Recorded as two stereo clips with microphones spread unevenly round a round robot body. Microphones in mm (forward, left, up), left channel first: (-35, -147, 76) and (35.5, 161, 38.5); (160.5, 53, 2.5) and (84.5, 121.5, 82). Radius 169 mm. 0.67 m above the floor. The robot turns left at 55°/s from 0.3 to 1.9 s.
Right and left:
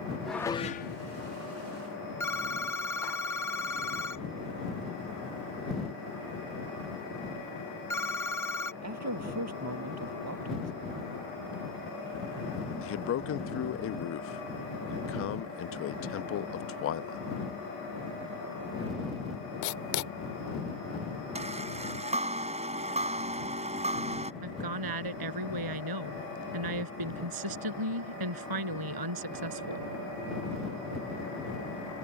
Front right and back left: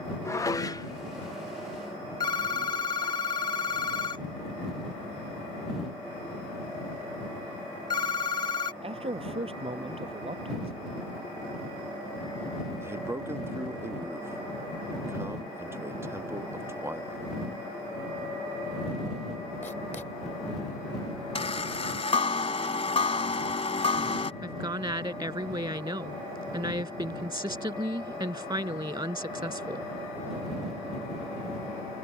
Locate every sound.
0.2 s dishes clattering: 10° right; by 3.2 s 100° right
2.2 s a phone ringing: 20° right
8.8 s a man speaking: 120° left
12.8 s a man speaking: 100° right
19.6 s writing: 125° right
21.4 s a chime: 5° left
24.4 s a woman speaking: 95° left